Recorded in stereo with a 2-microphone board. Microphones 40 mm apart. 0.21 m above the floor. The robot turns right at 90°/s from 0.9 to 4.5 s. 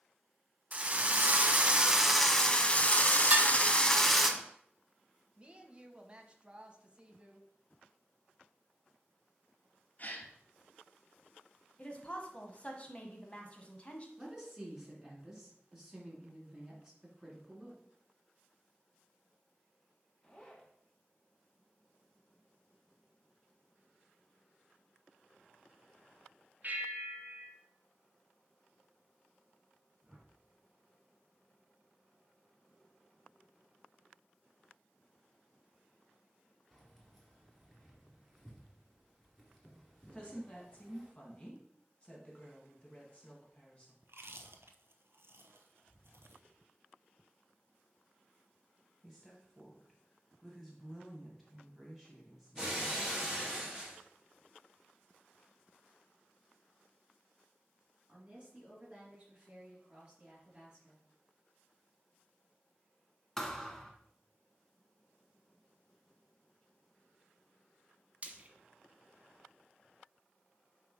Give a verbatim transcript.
Me and you will match draws to see who... It is possible such may be the master's intention. Let us see, said Athos, assuming in advance a critical look. Doesn't that seem funny? Said the girl with the red silk parasol. He stepped forward with his brilliant, ingratiating smile. On this, the overlanders were ferried across the Athabasca.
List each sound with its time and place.
0.7 s a drill: 115° right, 0.9 m; by 4.3 s 170° right, 0.9 m
3.3 s dishes clattering: 40° right (ahead or behind), 1.1 m; by 3.5 s 45° right (ahead or behind), 1.1 m
5.4 s a woman speaking: 25° right (ahead or behind), 1.0 m
10.0 s a gasp: 40° left (ahead or behind), 1.1 m
11.8 s a woman speaking: 30° left (ahead or behind), 1.3 m
14.2 s a woman speaking: 15° right (ahead or behind), 2.5 m
20.2 s a zipper: 15° left (ahead or behind), 1.4 m
26.6 s a bell: 40° right (ahead or behind), 1.4 m
30.0 s a whoosh: 20° right (ahead or behind), 4.5 m
36.7 s keys jangling: 10° right (ahead or behind), 2 m
40.1 s a woman speaking: 30° left (ahead or behind), 2.5 m
44.0 s chewing: 70° right (ahead or behind), 0.7 m
49.0 s a woman speaking: centre (ahead or behind), 1.6 m
52.6 s breaking glass: 20° right (ahead or behind), 2 m
58.1 s a woman speaking: 30° right (ahead or behind), 3.5 m
63.4 s a thud: 10° left (ahead or behind), 1.0 m
68.2 s frying: 30° right (ahead or behind), 1.0 m